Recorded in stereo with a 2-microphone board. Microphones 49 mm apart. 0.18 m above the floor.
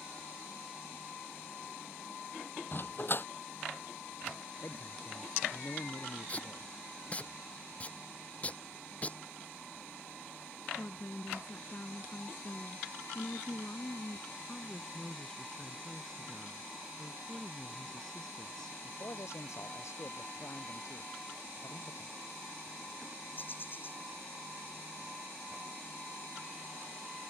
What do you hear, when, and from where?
2.7 s a dog barking: 45° left (ahead or behind)
4.6 s a man speaking: 50° left (ahead or behind)
6.3 s tape being pulled: 30° left (ahead or behind)
10.8 s a woman speaking: 45° left (ahead or behind)
14.3 s a woman speaking: 10° left (ahead or behind)
18.8 s a man speaking: 70° left (ahead or behind)
23.4 s a bird: 45° left (ahead or behind)